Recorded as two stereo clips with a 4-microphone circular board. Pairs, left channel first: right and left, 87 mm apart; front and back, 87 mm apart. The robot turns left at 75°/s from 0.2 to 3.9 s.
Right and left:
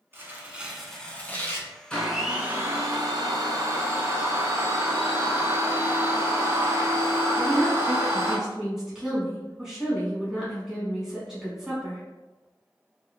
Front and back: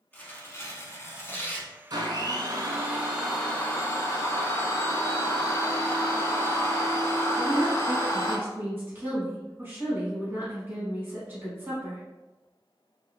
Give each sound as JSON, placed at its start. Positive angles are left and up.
{"t": 0.1, "sound": "tearing paper", "azimuth_deg": 50, "distance_m": 0.5}
{"t": 1.9, "sound": "a blender", "azimuth_deg": -165, "distance_m": 0.6}
{"t": 7.4, "sound": "a woman speaking", "azimuth_deg": 165, "distance_m": 1.1}